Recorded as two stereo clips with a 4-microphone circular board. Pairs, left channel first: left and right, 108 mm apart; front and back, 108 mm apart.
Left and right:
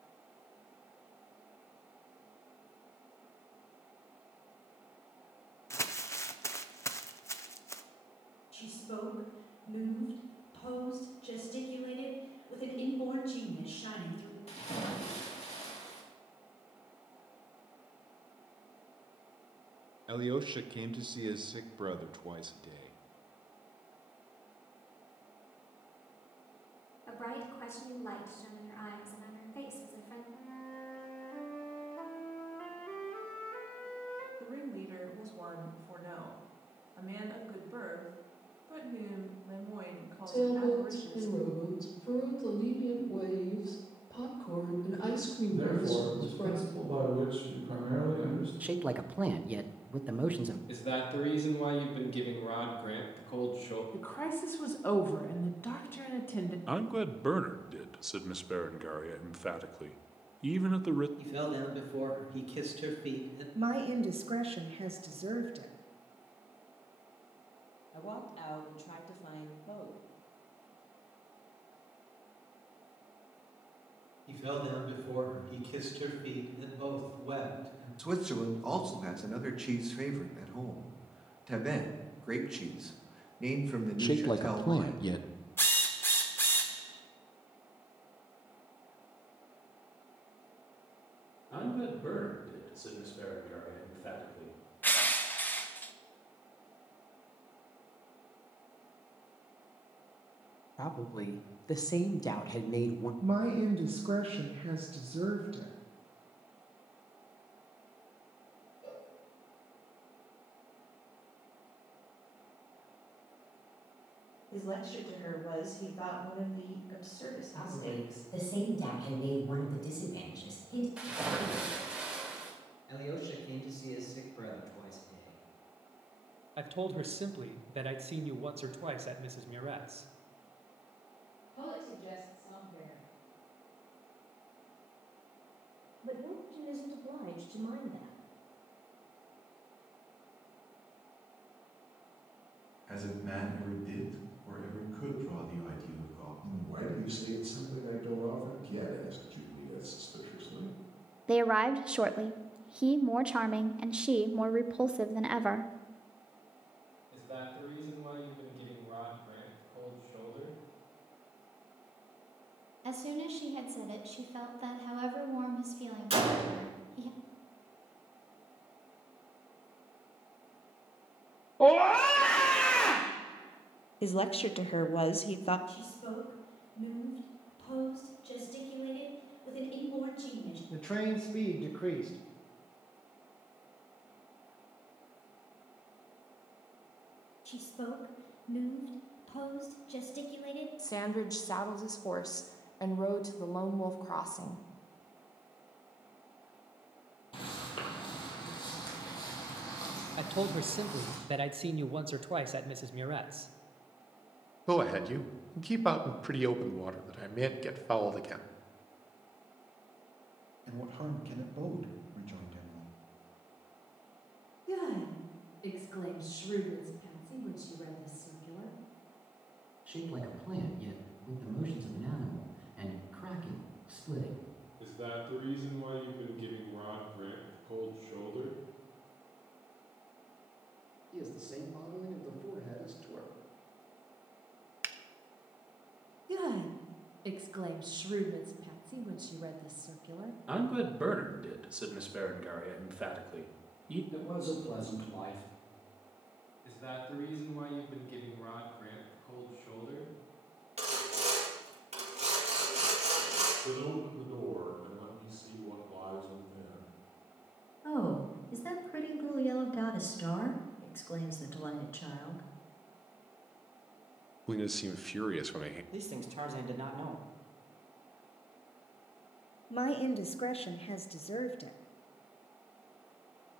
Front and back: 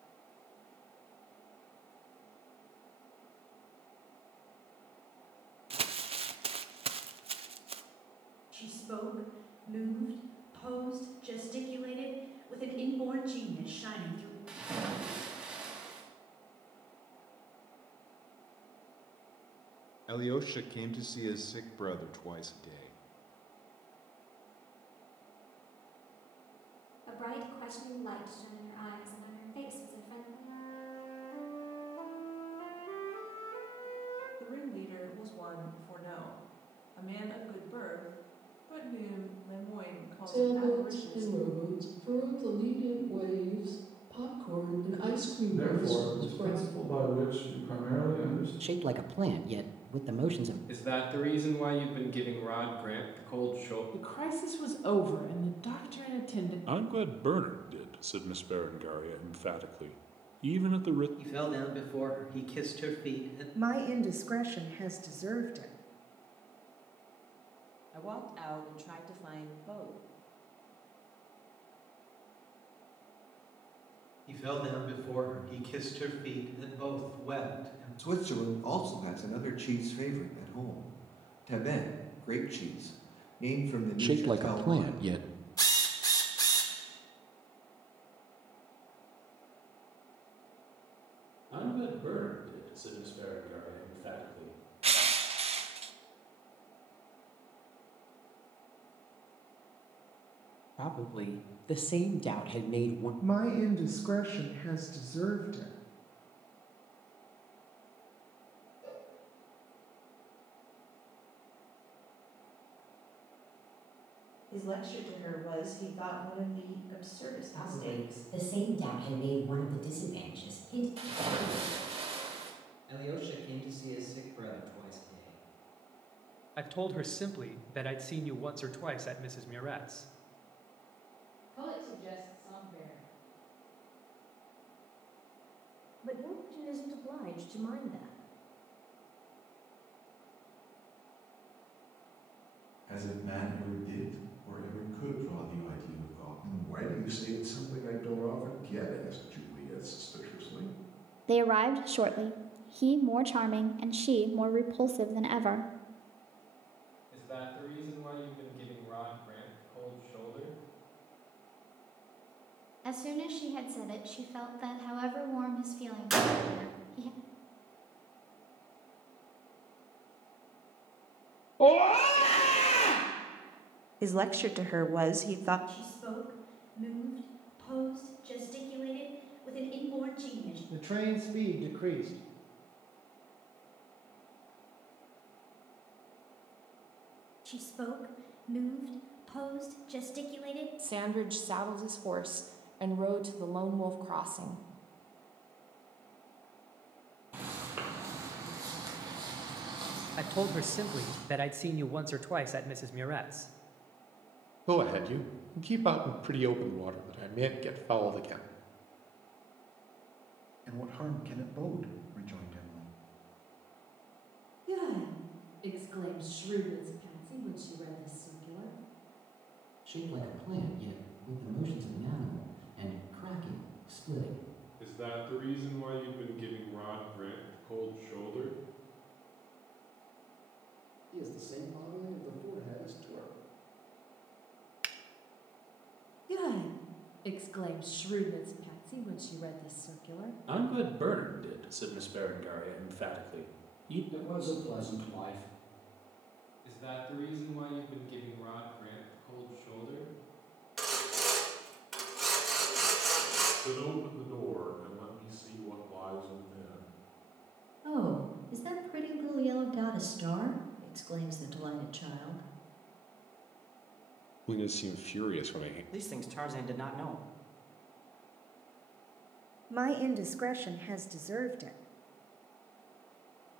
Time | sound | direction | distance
5.7 | crumpling | 155° left | 0.6 m
8.5 | a woman speaking | 100° left | 6 m
14.5 | a splash | 100° left | 2.5 m
20.1 | a man speaking | 50° right | 0.7 m
27.1 | a woman speaking | 25° left | 3.5 m
30.3 | a flute | 10° left | 1.9 m
34.4 | a woman speaking | 30° right | 2.5 m
40.3 | a woman speaking | 140° left | 6.5 m
45.5 | a man speaking | 65° right | 5 m
48.6 | a man speaking | 165° right | 0.8 m
50.7 | a man speaking | 70° left | 2.5 m
53.9 | a woman speaking | 20° left | 1.4 m
56.7 | a man speaking | 175° right | 0.7 m
61.2 | a man speaking | 80° right | 2 m
63.5 | a woman speaking | 115° right | 1.4 m
67.9 | a woman speaking | 95° left | 2.0 m
74.3 | a man speaking | 80° right | 5 m
78.0 | a man speaking | 5° right | 1.8 m
84.0 | a man speaking | 135° left | 0.6 m
85.6 | a drill | 30° left | 1.3 m
91.5 | a man speaking | 155° left | 5 m
94.8 | crushing | 160° left | 0.7 m
100.8 | a woman speaking | 35° left | 1.0 m
103.2 | a woman speaking | 65° right | 1.2 m
108.8 | a cowbell | 55° left | 6 m
114.5 | a woman speaking | 35° left | 7.5 m
117.5 | a woman speaking | 35° left | 7.5 m
121.0 | a splash | 170° right | 4 m
122.9 | a man speaking | 140° left | 4.5 m
126.6 | a man speaking | 80° right | 1.1 m
131.5 | a woman speaking | 75° left | 5 m
136.0 | a woman speaking | 85° right | 1.5 m
142.9 | a man speaking | 5° left | 7 m
146.4 | a man speaking | 70° right | 5.5 m
151.3 | a woman speaking | 170° right | 0.6 m
157.1 | a man speaking | 75° right | 7.5 m
162.8 | a woman speaking | 100° right | 2 m
166.1 | a gunshot | 95° right | 3 m
171.6 | a scream | 10° left | 0.5 m
174.0 | a woman speaking | 110° left | 0.7 m
175.7 | a woman speaking | 80° left | 4 m
180.7 | a man speaking | 170° left | 1.3 m
187.4 | a woman speaking | 90° left | 2 m
190.8 | a woman speaking | 145° left | 1.0 m
197.3 | footsteps | 110° left | 2.5 m
200.2 | a man speaking | 115° right | 0.7 m
204.7 | a man speaking | straight behind | 0.9 m
210.7 | a man speaking | 105° right | 2 m
214.7 | a woman speaking | 140° left | 4.5 m
219.9 | a man speaking | 170° right | 4.5 m
224.8 | a man speaking | 85° right | 4.5 m
231.1 | a man speaking | 170° right | 4 m
234.8 | a finger snap | 125° right | 0.5 m
236.3 | a woman speaking | 45° right | 1.5 m
240.5 | a man speaking | 170° right | 1.7 m
244.1 | a man speaking | 30° left | 7 m
246.6 | a man speaking | 20° left | 3.5 m
250.8 | sawing | 90° right | 2 m
253.6 | a man speaking | 95° right | 4 m
257.8 | a woman speaking | 155° left | 2.5 m
264.5 | a man speaking | straight ahead | 0.7 m
265.9 | a man speaking | 90° right | 1.8 m
269.7 | a woman speaking | 110° left | 0.8 m